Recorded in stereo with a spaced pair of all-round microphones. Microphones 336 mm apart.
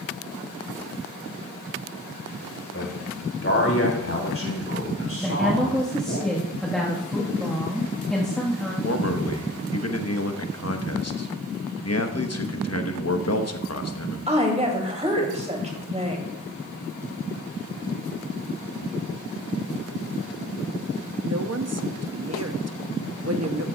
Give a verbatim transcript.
Uh, Daria Galaxy Rose. The handle was a stick about a foot long and sometimes... More verbally, even in the Olympic contests, the athletes who contended wore belts across them. I never heard of such a thing. No one seemed to be married. William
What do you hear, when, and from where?
2.7 s a man speaking: 40° left (ahead or behind), 3 m
5.2 s a woman speaking: centre (ahead or behind), 1.4 m
8.8 s a man speaking: 50° left (ahead or behind), 1.0 m
14.3 s a woman speaking: 20° right (ahead or behind), 2.5 m
21.2 s a woman speaking: 50° right (ahead or behind), 0.7 m